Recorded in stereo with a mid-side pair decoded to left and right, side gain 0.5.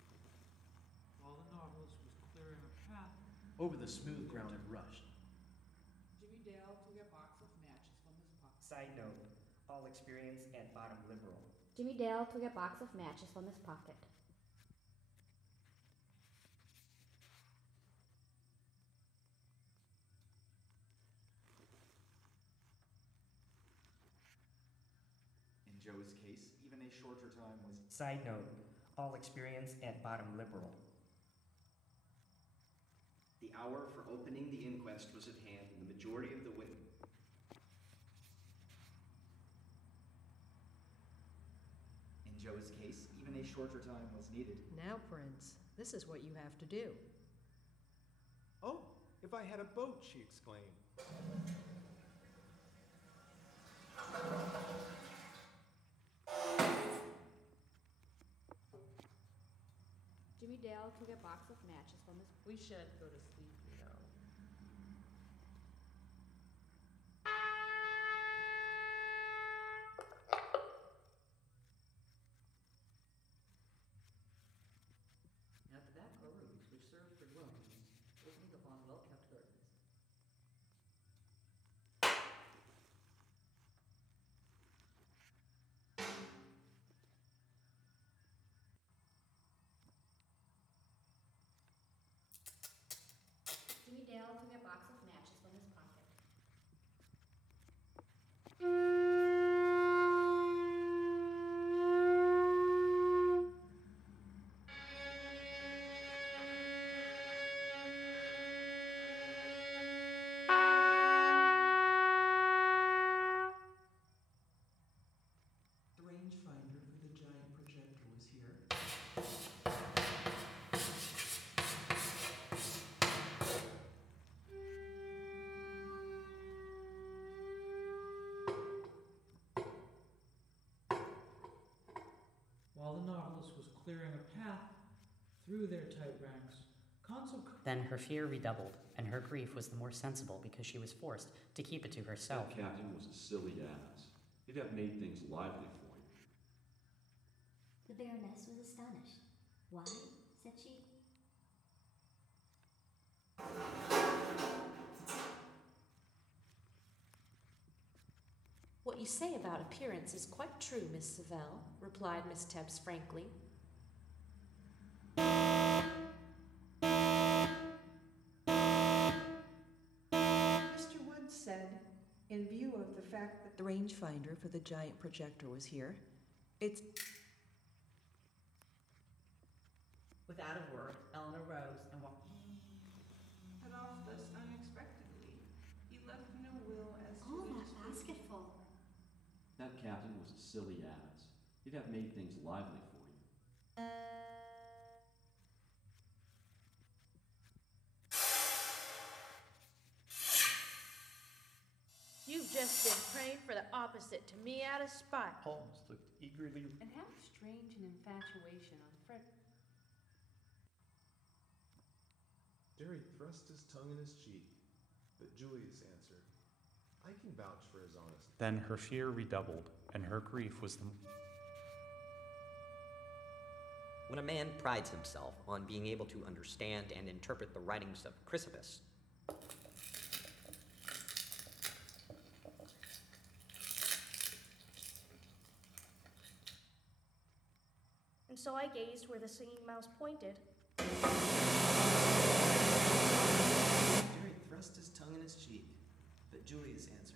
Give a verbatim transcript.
while the Nautilus was clearing a path over the smooth ground it rushed. Jimmy Dale took a box of matches from his pocket. Side note, all experience and bottom liberal. Jimmy Dale took a box of matches from his pocket. In Joe's case, even a shorter time was... Side note, all experience and bottom liberal. The hour for opening the inquest was at hand, and the majority of the witnesses... In Joe's case, even a shorter time was needed. Now, Prince, this is what you have to do. Oh, if I had a boat, she exclaimed. Jimmy Dale took a box of matches from his... We should go to sleep, you know. At the back are rooms which serve for dwellings, opening upon well-kept gardens. Jimmy Dale took a box of matches from his pocket. The rangefinder for the giant projector was here. While the Nautilus was clearing a path through their tight ranks, Consul... Then her fear redoubled, and her grief was the more sensible because she was forced to keep it to herself. That captain was a silly ass. He'd have made things lively for him. The Baroness was astonished. Why? Said she. What you say about appearance is quite true, Miss Savell, replied Miss Tebbs frankly. Mister Woods said, in view of the fact that the rangefinder for the giant projector was here, it's... Without a word, Eleanor rose and walked... Cut off thus unexpectedly. He left no will as to... Oh, that basketful. That captain was a silly ass. He'd have made things lively for you. You've just been praying for the opposite to me out of spite. Holmes looked eagerly... And how strange an infatuation on Fred... Jerry thrust his tongue in his cheek, but Julius answered, I can vouch for his honesty. Then her fear redoubled, and her grief was the... When a man prides himself on being able to understand and interpret the writings of Chrysippus, and so I gazed where the Singing Mouse pointed. Jerry thrust his tongue in his cheek, but Julius answered,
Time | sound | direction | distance
1.2 | a man speaking | 25° left | 1.8 m
3.6 | a man speaking | 20° left | 1.6 m
6.2 | a woman speaking | 45° right | 2.5 m
8.6 | a man speaking | 65° right | 1.6 m
11.8 | a woman speaking | 45° right | 0.5 m
25.7 | a man speaking | 5° right | 2 m
27.9 | a man speaking | 25° left | 1.4 m
33.4 | a man speaking | 35° right | 3.5 m
42.2 | a man speaking | 50° right | 2 m
44.7 | a woman speaking | 20° left | 0.8 m
48.6 | a man speaking | 55° left | 0.6 m
51.0 | a toilet flushing | 70° right | 4.5 m
56.3 | breaking glass | 60° right | 4 m
58.7 | tapping | 35° left | 2.0 m
60.4 | a woman speaking | 65° left | 0.5 m
62.5 | a woman speaking | 40° left | 1.1 m
67.2 | a trumpet | 60° left | 1.5 m
70.0 | crushing | 70° left | 0.7 m
75.7 | a man speaking | 70° right | 3 m
82.0 | a clap | straight ahead | 0.8 m
86.0 | a snare drum | 30° right | 3.5 m
92.3 | tape being pulled | 30° left | 1.3 m
93.8 | a woman speaking | 55° right | 5 m
98.6 | a flute | 15° right | 0.6 m
104.7 | a violin | 15° right | 1.9 m
110.5 | a trumpet | 30° left | 0.6 m
116.0 | a woman speaking | 60° left | 3 m
118.7 | writing | 5° right | 1.5 m
124.5 | a flute | 35° right | 5 m
128.5 | dishes clattering | 10° right | 3 m
132.8 | a man speaking | 35° right | 2.5 m
137.7 | a man speaking | 10° right | 1.0 m
142.3 | a man speaking | 45° right | 3 m
147.9 | a woman speaking | 55° left | 1.7 m
149.9 | a cowbell | 35° right | 3.5 m
153.4 | a sliding door | 50° right | 3 m
158.8 | a woman speaking | 10° left | 1.2 m
165.2 | an alarm | 40° right | 1.9 m
170.7 | a woman speaking | 60° right | 2.5 m
173.6 | a woman speaking | 20° left | 0.7 m
177.0 | chewing | 30° left | 1.8 m
180.3 | a woman speaking | 20° right | 1.6 m
182.2 | a phone buzzing | 45° right | 4.5 m
183.6 | a woman speaking | 70° right | 4.5 m
187.2 | a woman speaking | 30° right | 3 m
189.6 | a man speaking | 15° right | 2 m
193.8 | a guitar | 45° right | 1.4 m
198.1 | a whoosh | 35° left | 2 m
202.3 | a woman speaking | 45° right | 0.7 m
205.4 | a man speaking | 35° right | 1.1 m
206.8 | a woman speaking | 60° left | 1.0 m
208.2 | a piano | 30° right | 2.5 m
212.8 | a man speaking | 55° right | 0.6 m
218.4 | a man speaking | 45° right | 0.6 m
221.0 | a flute | 65° right | 1.5 m
224.1 | a man speaking | straight ahead | 0.6 m
229.3 | chewing | 45° right | 1.0 m
238.3 | a woman speaking | 15° right | 0.9 m
240.8 | a hair dryer | 15° right | 0.7 m
244.1 | a man speaking | 55° right | 1.5 m